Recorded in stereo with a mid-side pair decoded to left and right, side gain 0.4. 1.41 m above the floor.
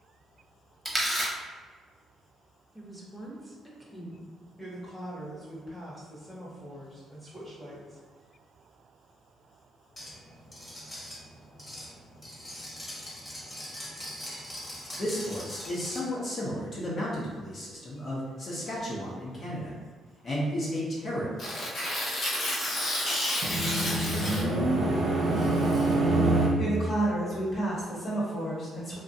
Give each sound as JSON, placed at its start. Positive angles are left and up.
{"t": 0.8, "sound": "a camera shutter", "azimuth_deg": -5, "distance_m": 0.9}
{"t": 2.8, "sound": "a woman speaking", "azimuth_deg": -5, "distance_m": 0.6}
{"t": 4.6, "sound": "a woman speaking", "azimuth_deg": 20, "distance_m": 1.0}
{"t": 10.0, "sound": "a clink", "azimuth_deg": 30, "distance_m": 1.2}
{"t": 15.0, "sound": "a man speaking", "azimuth_deg": 50, "distance_m": 0.7}
{"t": 21.4, "sound": "tearing paper", "azimuth_deg": 55, "distance_m": 0.9}
{"t": 23.4, "sound": "a microwave", "azimuth_deg": -60, "distance_m": 0.9}
{"t": 26.6, "sound": "a woman speaking", "azimuth_deg": 55, "distance_m": 0.9}